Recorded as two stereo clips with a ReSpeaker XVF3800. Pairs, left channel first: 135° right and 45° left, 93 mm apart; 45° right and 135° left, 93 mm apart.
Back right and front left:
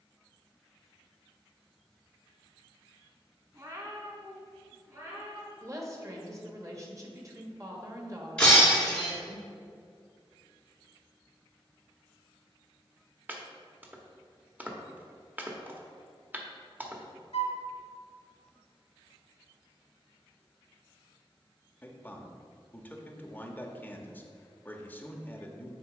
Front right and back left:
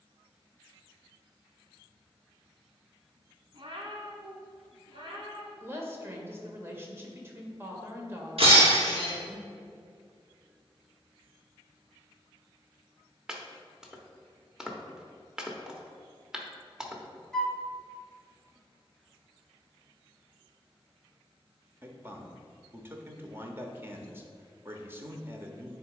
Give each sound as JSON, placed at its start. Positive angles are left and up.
{"t": 3.5, "sound": "a cat meowing", "azimuth_deg": 105, "distance_m": 0.9}
{"t": 5.6, "sound": "a woman speaking", "azimuth_deg": 85, "distance_m": 1.3}
{"t": 8.4, "sound": "breaking glass", "azimuth_deg": 145, "distance_m": 2.5}
{"t": 13.3, "sound": "chopping", "azimuth_deg": 65, "distance_m": 0.9}
{"t": 17.3, "sound": "a flute", "azimuth_deg": -125, "distance_m": 0.7}
{"t": 21.8, "sound": "a man speaking", "azimuth_deg": 175, "distance_m": 0.8}